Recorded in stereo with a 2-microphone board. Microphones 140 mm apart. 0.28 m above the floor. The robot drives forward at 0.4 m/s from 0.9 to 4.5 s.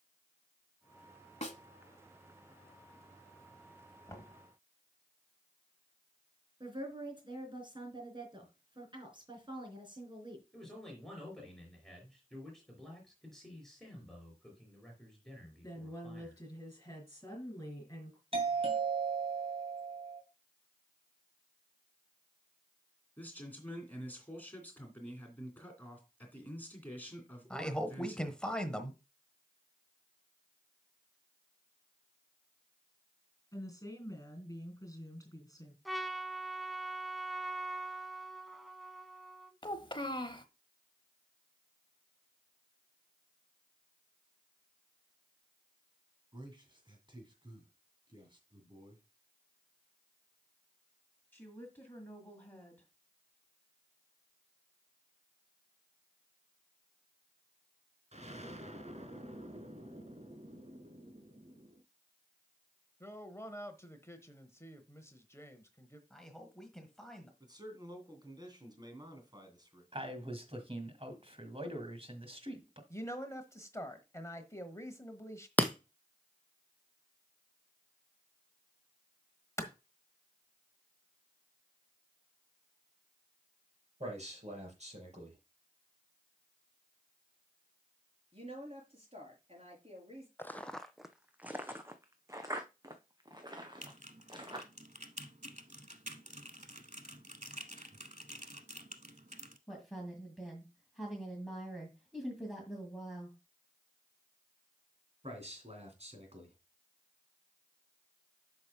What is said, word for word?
reverberates there above San Benedetto from Alps by falling in a single leap. There was only one opening in the hedge through which the blacks could see Sambo cooking the wrecker's dinner before Then one fire. lifted his head suddenly and This gentleman and his whole ship's company had been cut off at the instigation of... I Lord hope we Vincent. can find them. And the same man being presumed to be the same. Papa. Gracious, that tastes good, gasped the boy. She lifted her noble head. Joe, run out to the kitchen and see if Missus James can get... I hope we can find them. But certain local conditions may modify this risk. I was looking out for loiterers in the street, but... You know enough to start, and I feel reasonably... Sh Price laughed cynically. You know enough to start, and I feel reasonably... What fun it had been, having an admirer, even for that little while. Price laughed cynically.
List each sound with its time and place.
1.4 s a snare drum: 55° left (ahead or behind), 0.9 m
4.1 s knocking: 20° left (ahead or behind), 1.4 m
6.6 s a woman speaking: 35° right (ahead or behind), 3.5 m
10.5 s a man speaking: 5° left (ahead or behind), 3.5 m
15.6 s a woman speaking: 20° left (ahead or behind), 3 m
18.3 s a doorbell: 45° right (ahead or behind), 2.5 m
23.2 s a man speaking: 10° left (ahead or behind), 2.5 m
27.5 s a man speaking: 5° left (ahead or behind), 1.0 m
33.5 s a woman speaking: 20° left (ahead or behind), 3.5 m
35.9 s a trumpet: centre (ahead or behind), 0.7 m
39.6 s a child speaking: 35° left (ahead or behind), 0.7 m
46.3 s a man speaking: 35° right (ahead or behind), 2 m
51.3 s a woman speaking: 15° left (ahead or behind), 2 m
58.1 s an explosion: 55° right (ahead or behind), 1.2 m
63.0 s a man speaking: 20° left (ahead or behind), 0.9 m
66.1 s a man speaking: 5° left (ahead or behind), 1.4 m
67.4 s a man speaking: 30° right (ahead or behind), 2.5 m
69.9 s a man speaking: 45° right (ahead or behind), 1.8 m
72.9 s a woman speaking: 20° left (ahead or behind), 1.1 m
75.6 s breaking glass: 10° left (ahead or behind), 1.3 m
79.6 s a clap: 20° left (ahead or behind), 1.2 m
84.0 s a man speaking: 55° right (ahead or behind), 5 m
88.3 s a woman speaking: 45° right (ahead or behind), 5 m
90.4 s footsteps: 15° left (ahead or behind), 0.7 m; by 94.7 s 35° right (ahead or behind), 2.5 m
93.8 s typing on a keyboard: 65° right (ahead or behind), 0.7 m
99.7 s a woman speaking: centre (ahead or behind), 2 m
105.2 s a man speaking: 50° right (ahead or behind), 3 m